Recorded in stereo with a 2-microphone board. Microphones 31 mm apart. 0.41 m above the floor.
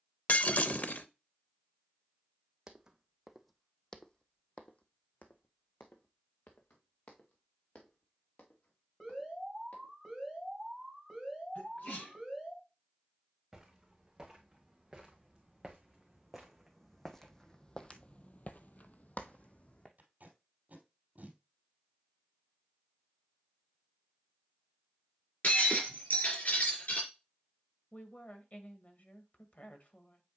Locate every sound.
0.3 s breaking glass: 60° left (ahead or behind), 0.5 m
2.7 s footsteps: 25° right (ahead or behind), 1.0 m; by 9.9 s 80° left, 3.5 m
9.0 s an alarm: 10° left (ahead or behind), 3 m
11.6 s a sneeze: 70° left (ahead or behind), 4.5 m
13.5 s footsteps: 10° right (ahead or behind), 3.5 m; by 19.9 s 45° left (ahead or behind), 1.2 m
20.0 s tape being pulled: 60° right (ahead or behind), 2.5 m
25.4 s breaking glass: 75° left (ahead or behind), 4 m
27.9 s a woman speaking: 60° left (ahead or behind), 1.5 m